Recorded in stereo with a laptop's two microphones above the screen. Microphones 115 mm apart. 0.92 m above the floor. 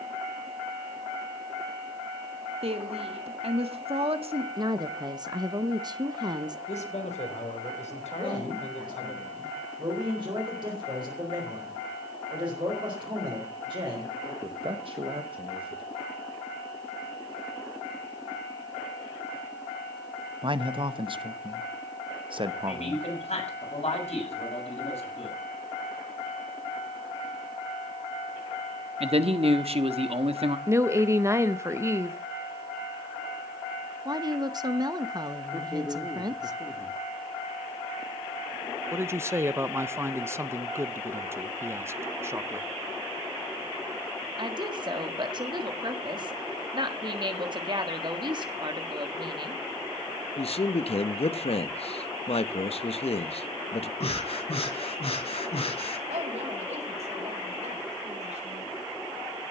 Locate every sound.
2.6 s a woman speaking: 60° right (ahead or behind), 2.0 m
4.6 s a woman speaking: 35° right (ahead or behind), 0.9 m
6.7 s a man speaking: 80° left, 3.5 m
8.2 s a man speaking: 45° right (ahead or behind), 3.5 m
14.4 s a man speaking: 50° right (ahead or behind), 1.3 m
20.4 s a man speaking: 45° right (ahead or behind), 1.0 m
22.6 s a man speaking: 70° left (ahead or behind), 6.5 m
29.0 s a man speaking: 60° right (ahead or behind), 1.4 m
30.7 s a woman speaking: 25° right (ahead or behind), 0.8 m
34.0 s a woman speaking: 35° right (ahead or behind), 1.1 m
35.5 s a man speaking: 20° right (ahead or behind), 1.7 m
38.9 s a woman speaking: 20° right (ahead or behind), 0.5 m
44.4 s a woman speaking: 45° right (ahead or behind), 1.7 m
50.4 s a man speaking: 60° left (ahead or behind), 0.7 m
54.0 s breathing: 60° left (ahead or behind), 2.0 m
56.1 s a woman speaking: 70° right (ahead or behind), 5 m